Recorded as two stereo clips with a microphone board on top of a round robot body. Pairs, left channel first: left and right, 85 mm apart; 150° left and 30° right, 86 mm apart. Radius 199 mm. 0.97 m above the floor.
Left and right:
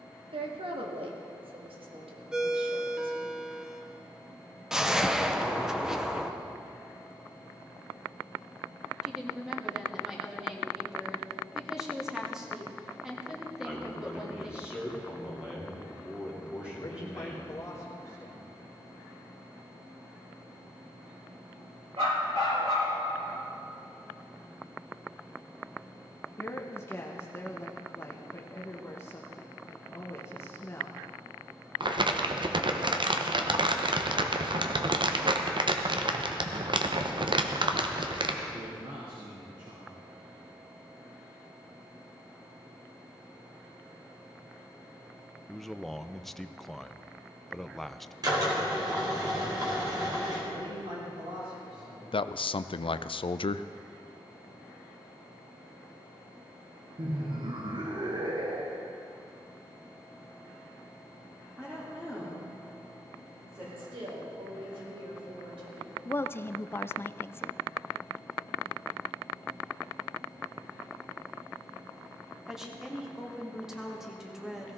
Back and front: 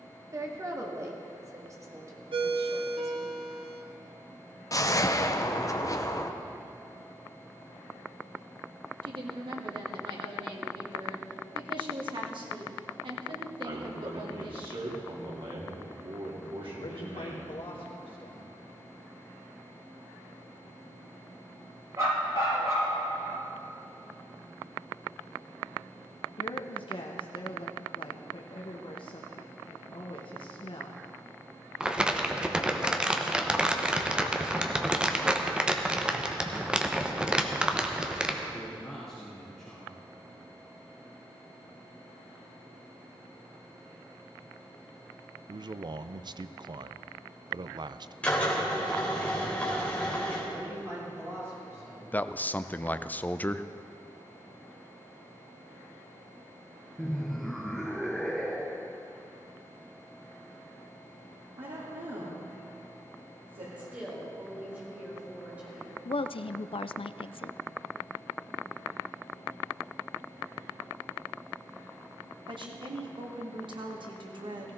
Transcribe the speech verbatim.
Very probably, said Missus Linton, with a short whistle. She didn't remember then that my other name would be Bird, because she was half asleep and couldn't think of the one thing. Surf on the land or a portion of humanity. Where'd you find the Philosopher's Stone? Here it was gas, there electric light, but everywhere something, and always a smell. They have not seen the child. It was a long and steep climb, but at last. Where did you find the Philosopher's Stone? That was something like a soldier. I don't know, said Still, over the three or four or two. Woe to him who bars my exit. Had she any open brutality to dread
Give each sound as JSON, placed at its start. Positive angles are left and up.
{"t": 0.3, "sound": "a woman speaking", "azimuth_deg": -85, "distance_m": 2.0}
{"t": 2.3, "sound": "a ringtone", "azimuth_deg": -10, "distance_m": 0.9}
{"t": 4.7, "sound": "a whoosh", "azimuth_deg": -170, "distance_m": 1.2}
{"t": 9.0, "sound": "a woman speaking", "azimuth_deg": -5, "distance_m": 3.0}
{"t": 13.6, "sound": "a man speaking", "azimuth_deg": -10, "distance_m": 3.5}
{"t": 16.8, "sound": "a man speaking", "azimuth_deg": 140, "distance_m": 3.0}
{"t": 22.0, "sound": "a dog barking", "azimuth_deg": -80, "distance_m": 6.0}
{"t": 26.4, "sound": "a woman speaking", "azimuth_deg": 150, "distance_m": 1.5}
{"t": 31.8, "sound": "crumpling", "azimuth_deg": -110, "distance_m": 1.2}
{"t": 38.5, "sound": "a man speaking", "azimuth_deg": -125, "distance_m": 3.0}
{"t": 45.5, "sound": "a man speaking", "azimuth_deg": 5, "distance_m": 0.6}
{"t": 48.2, "sound": "a drill", "azimuth_deg": -135, "distance_m": 3.5}
{"t": 50.5, "sound": "a man speaking", "azimuth_deg": -90, "distance_m": 6.5}
{"t": 52.1, "sound": "a man speaking", "azimuth_deg": 80, "distance_m": 0.5}
{"t": 57.0, "sound": "laughter", "azimuth_deg": -120, "distance_m": 1.1}
{"t": 61.6, "sound": "a woman speaking", "azimuth_deg": -15, "distance_m": 3.0}
{"t": 63.8, "sound": "a woman speaking", "azimuth_deg": -105, "distance_m": 5.5}
{"t": 66.0, "sound": "a woman speaking", "azimuth_deg": 155, "distance_m": 0.5}
{"t": 72.5, "sound": "a woman speaking", "azimuth_deg": -5, "distance_m": 2.0}